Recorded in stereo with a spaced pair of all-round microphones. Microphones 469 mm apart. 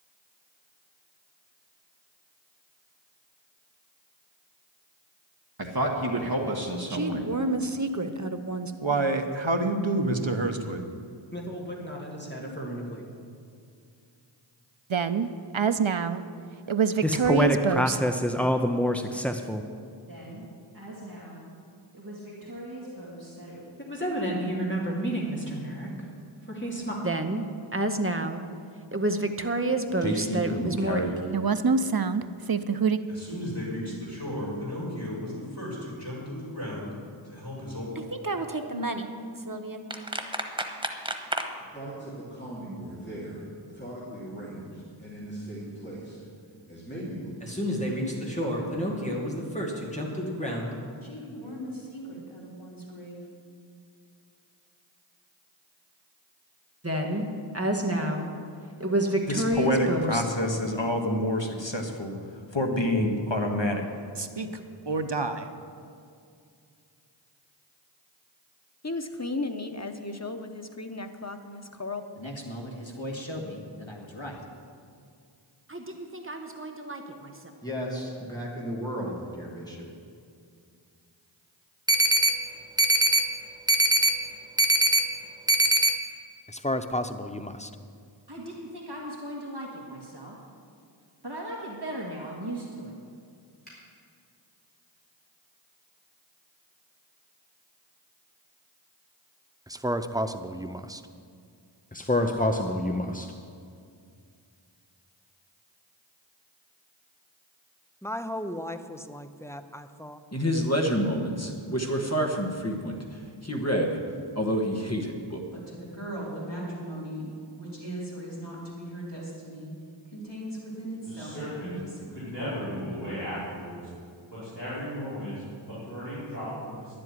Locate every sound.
5.6 s a man speaking: 50° right (ahead or behind), 1.1 m
6.9 s a woman speaking: 40° right (ahead or behind), 0.8 m
8.8 s a man speaking: 70° right (ahead or behind), 1.1 m
11.3 s a man speaking: 20° left (ahead or behind), 2 m
14.9 s a woman speaking: 75° right (ahead or behind), 0.6 m
17.0 s a man speaking: 5° left (ahead or behind), 0.5 m
20.1 s a woman speaking: 45° right (ahead or behind), 2.5 m
23.8 s a woman speaking: 25° left (ahead or behind), 3 m
27.0 s a woman speaking: 25° right (ahead or behind), 0.8 m
30.0 s a man speaking: 55° left (ahead or behind), 1.4 m
31.3 s a woman speaking: 50° right (ahead or behind), 0.5 m
33.1 s a man speaking: 55° left (ahead or behind), 5.5 m
38.0 s a woman speaking: 45° right (ahead or behind), 0.9 m
39.9 s a clap: 10° right (ahead or behind), 0.9 m
41.6 s a man speaking: 20° left (ahead or behind), 2.5 m
47.4 s a man speaking: 15° left (ahead or behind), 2.5 m
51.0 s a woman speaking: 85° left, 3.5 m
56.8 s a woman speaking: 30° right (ahead or behind), 1.6 m
59.3 s a man speaking: 65° left (ahead or behind), 1.5 m
64.2 s a man speaking: 60° right (ahead or behind), 0.9 m
68.8 s a woman speaking: 35° left (ahead or behind), 0.8 m
72.2 s a man speaking: 70° left (ahead or behind), 2.0 m
75.7 s a woman speaking: 25° right (ahead or behind), 0.9 m
77.6 s a man speaking: 10° left (ahead or behind), 2.5 m
81.9 s an alarm: 10° right (ahead or behind), 0.8 m
86.5 s a man speaking: 15° left (ahead or behind), 0.6 m
88.3 s a woman speaking: 55° right (ahead or behind), 1.7 m
93.7 s a finger snap: 20° left (ahead or behind), 4 m
99.7 s a man speaking: 10° right (ahead or behind), 0.5 m
101.9 s a man speaking: 20° left (ahead or behind), 0.6 m
108.0 s a woman speaking: 5° left (ahead or behind), 0.6 m
110.3 s a man speaking: 35° left (ahead or behind), 1.3 m
115.5 s a woman speaking: 60° left (ahead or behind), 4.5 m
121.0 s a man speaking: 45° left (ahead or behind), 5.5 m